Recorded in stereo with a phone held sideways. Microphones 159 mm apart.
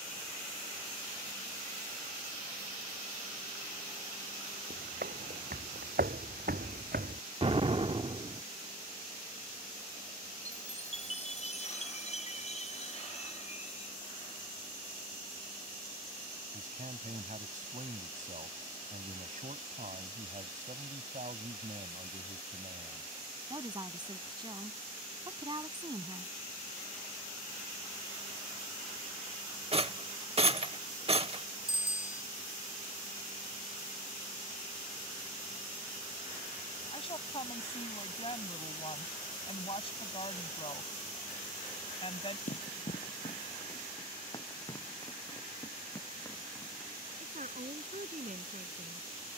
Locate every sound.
4.7 s footsteps: 80° right; by 7.2 s 70° right (ahead or behind)
7.4 s an explosion: 40° right (ahead or behind)
10.4 s a chime: 45° left (ahead or behind)
16.5 s a man speaking: 55° right (ahead or behind)
23.5 s a woman speaking: 30° right (ahead or behind)
29.7 s a rattle: 40° right (ahead or behind)
31.7 s a bicycle bell: 35° right (ahead or behind)
36.9 s a woman speaking: 35° left (ahead or behind)
42.5 s running footsteps: 60° left (ahead or behind); by 46.9 s 10° left (ahead or behind)
47.2 s a woman speaking: 55° right (ahead or behind)